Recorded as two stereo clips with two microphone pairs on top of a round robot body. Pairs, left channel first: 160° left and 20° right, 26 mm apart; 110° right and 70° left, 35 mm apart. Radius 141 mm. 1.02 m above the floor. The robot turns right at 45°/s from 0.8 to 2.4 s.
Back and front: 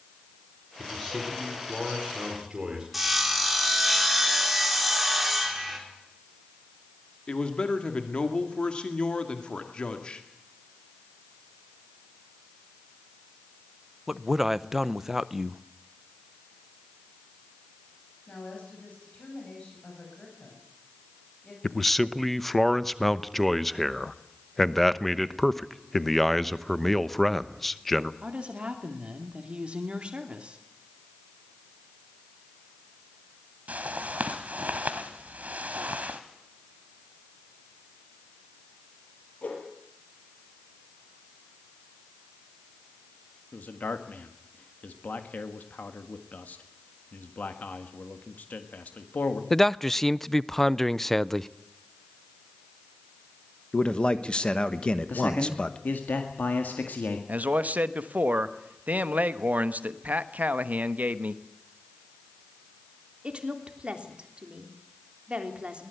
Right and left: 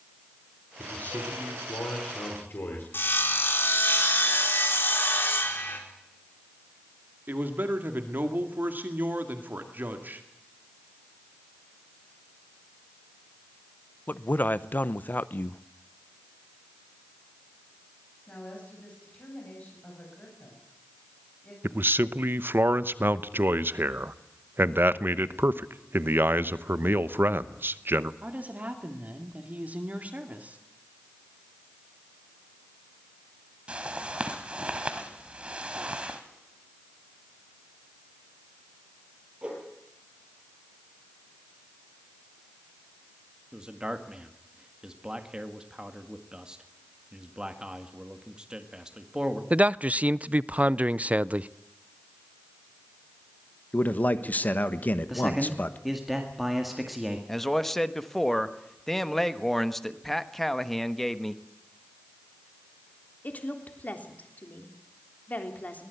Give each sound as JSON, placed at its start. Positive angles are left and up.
{"t": 0.8, "sound": "a man speaking", "azimuth_deg": -160, "distance_m": 5.0}
{"t": 2.9, "sound": "sawing", "azimuth_deg": -105, "distance_m": 4.5}
{"t": 7.3, "sound": "a man speaking", "azimuth_deg": 105, "distance_m": 2.0}
{"t": 14.1, "sound": "a man speaking", "azimuth_deg": -90, "distance_m": 1.0}
{"t": 18.3, "sound": "a woman speaking", "azimuth_deg": -160, "distance_m": 8.5}
{"t": 21.6, "sound": "a man speaking", "azimuth_deg": 70, "distance_m": 1.0}
{"t": 28.2, "sound": "a woman speaking", "azimuth_deg": 25, "distance_m": 2.5}
{"t": 33.7, "sound": "a whoosh", "azimuth_deg": 15, "distance_m": 1.2}
{"t": 39.4, "sound": "a whoosh", "azimuth_deg": 135, "distance_m": 6.0}
{"t": 43.5, "sound": "a man speaking", "azimuth_deg": 140, "distance_m": 1.8}
{"t": 49.5, "sound": "a man speaking", "azimuth_deg": 70, "distance_m": 0.7}
{"t": 53.7, "sound": "a man speaking", "azimuth_deg": -145, "distance_m": 1.3}
{"t": 55.1, "sound": "a man speaking", "azimuth_deg": 160, "distance_m": 1.9}
{"t": 57.3, "sound": "a man speaking", "azimuth_deg": -25, "distance_m": 1.3}
{"t": 63.2, "sound": "a woman speaking", "azimuth_deg": -65, "distance_m": 3.0}